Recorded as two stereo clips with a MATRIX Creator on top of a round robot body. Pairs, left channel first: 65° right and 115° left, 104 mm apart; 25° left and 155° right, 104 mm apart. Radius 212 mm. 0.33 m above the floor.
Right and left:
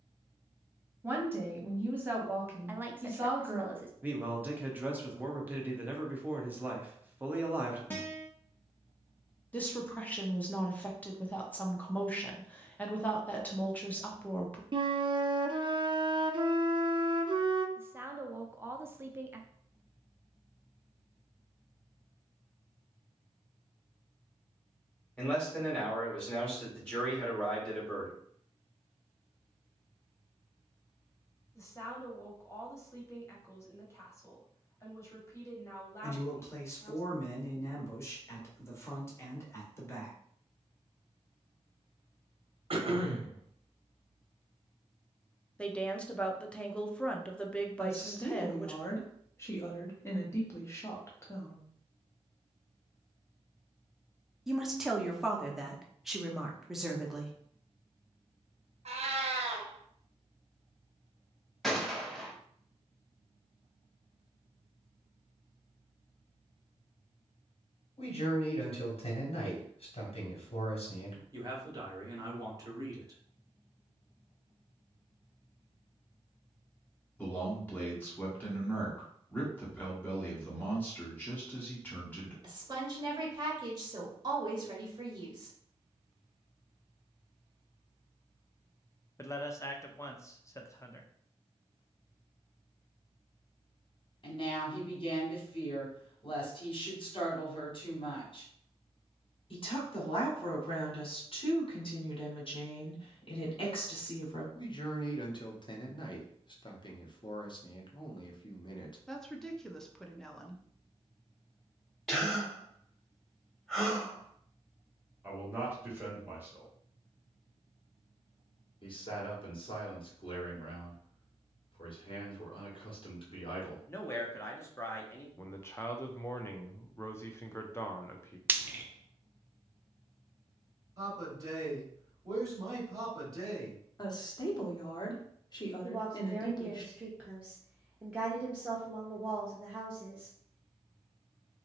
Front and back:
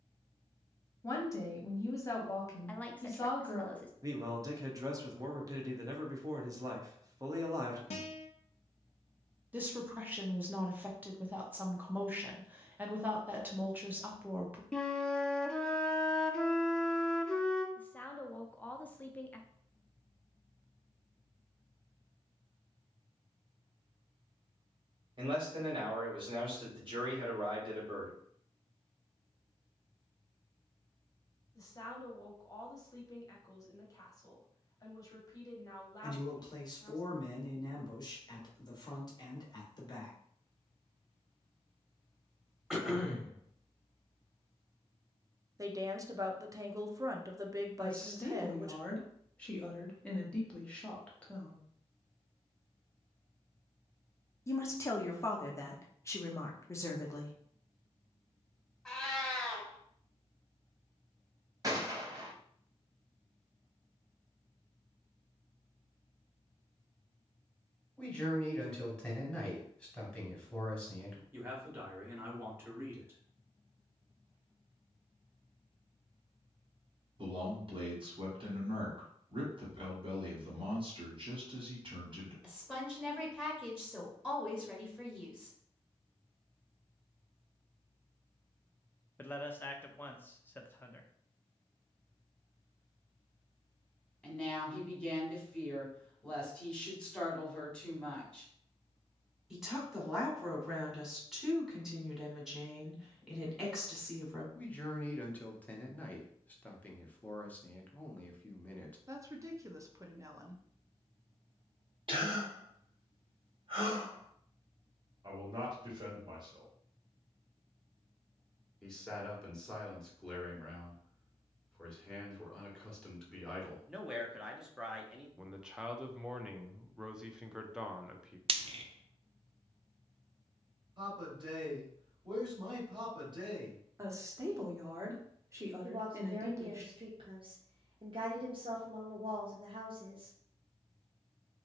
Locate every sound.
1.0 s a woman speaking: 55° left, 1.5 m
2.7 s a woman speaking: 75° left, 0.9 m
4.0 s a man speaking: 175° left, 1.2 m
7.9 s a guitar: 5° left, 0.7 m
9.5 s a woman speaking: 115° right, 1.1 m
14.7 s a flute: 105° left, 0.7 m
17.8 s a woman speaking: 75° left, 0.9 m
25.2 s a man speaking: 145° right, 2 m
31.6 s a woman speaking: 15° right, 1.7 m
36.0 s a man speaking: 10° right, 1.4 m
42.7 s throat clearing: 115° left, 1.3 m
45.6 s a woman speaking: 140° right, 0.9 m
47.8 s a woman speaking: 45° right, 1.5 m
54.5 s a woman speaking: 30° left, 1.2 m
58.9 s a cat meowing: 110° left, 1.1 m
61.6 s a gunshot: 155° right, 1.5 m
68.0 s a man speaking: 60° right, 1.9 m
71.3 s a man speaking: 145° left, 1.8 m
77.2 s a man speaking: 135° right, 2 m
82.4 s a woman speaking: 125° left, 1.6 m
89.2 s a man speaking: 35° right, 0.9 m
94.2 s a woman speaking: 55° right, 2 m
99.5 s a woman speaking: 70° right, 2.0 m
104.5 s a man speaking: 50° right, 1.1 m
109.1 s a woman speaking: 150° right, 0.9 m
112.1 s a gasp: 155° right, 2 m
115.2 s a man speaking: straight behind, 1.8 m
118.8 s a man speaking: 60° right, 1.7 m
123.9 s a man speaking: 85° right, 1.1 m
125.4 s a man speaking: 85° right, 0.8 m
128.5 s frying: 175° right, 0.6 m
131.0 s a man speaking: 165° left, 1.6 m
134.0 s a woman speaking: 100° right, 1.4 m
135.8 s a woman speaking: 170° right, 1.2 m